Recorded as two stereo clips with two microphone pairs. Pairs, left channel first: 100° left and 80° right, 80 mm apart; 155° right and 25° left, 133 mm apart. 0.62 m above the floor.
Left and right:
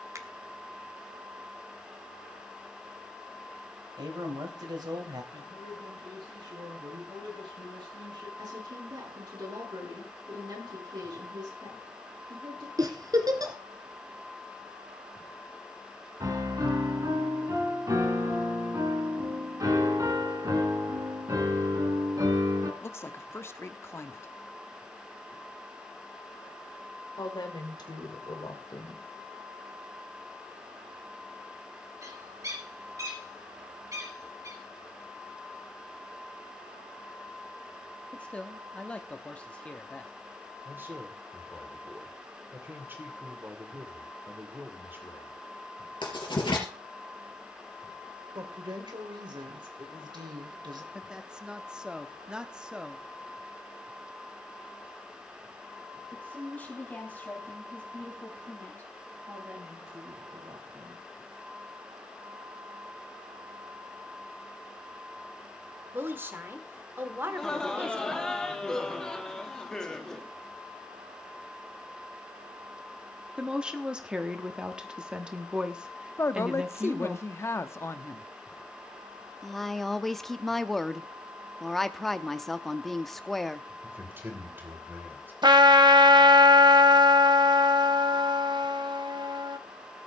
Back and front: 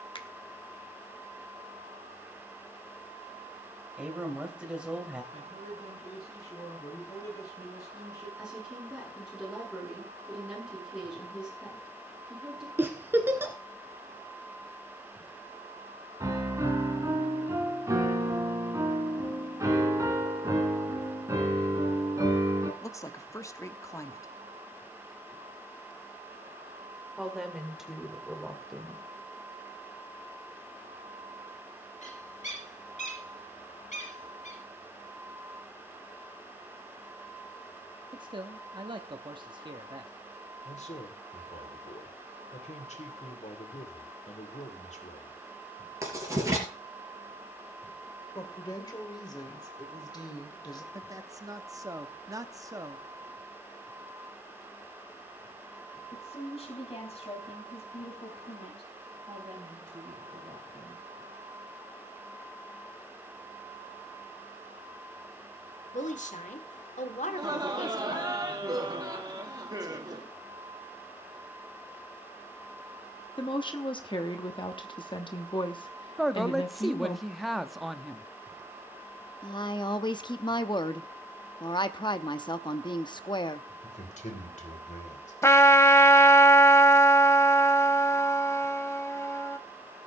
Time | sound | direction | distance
0.1 | a finger snap | 115° right | 1.1 m
4.0 | a man speaking | 55° right | 2.5 m
5.3 | a man speaking | 95° right | 6.5 m
8.4 | a woman speaking | 55° right | 7.5 m
12.8 | a giggle | 45° right | 1.6 m
16.2 | a piano | 40° right | 2 m
22.8 | a woman speaking | 145° left | 0.8 m
27.2 | a woman speaking | 115° left | 2 m
32.0 | a bird | 130° right | 4 m
38.1 | a man speaking | 30° left | 0.8 m
40.6 | a man speaking | 140° right | 2.5 m
46.0 | writing | 90° left | 4 m
48.4 | a woman speaking | 95° right | 2.5 m
50.9 | a man speaking | 10° right | 0.8 m
56.1 | a woman speaking | 165° left | 3.5 m
59.3 | a woman speaking | 30° right | 4 m
65.9 | a woman speaking | 140° right | 1.4 m
67.3 | laughter | 20° left | 1.2 m
73.4 | a woman speaking | 150° right | 1.0 m
76.2 | a man speaking | 115° left | 0.8 m
79.4 | a woman speaking | 175° right | 0.6 m
83.8 | a man speaking | 140° right | 3 m
85.4 | a trumpet | 85° right | 0.7 m